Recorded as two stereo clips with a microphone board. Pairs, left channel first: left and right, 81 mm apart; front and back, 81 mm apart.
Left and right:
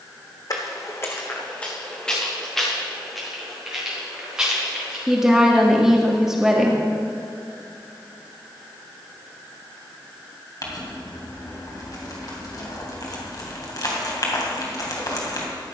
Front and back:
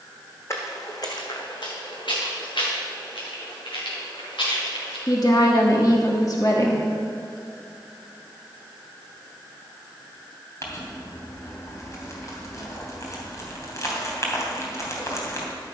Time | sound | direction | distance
0.5 | footsteps | 50° left | 1.9 m
5.1 | a woman speaking | 10° right | 1.4 m
10.6 | crumpling | 50° left | 2.5 m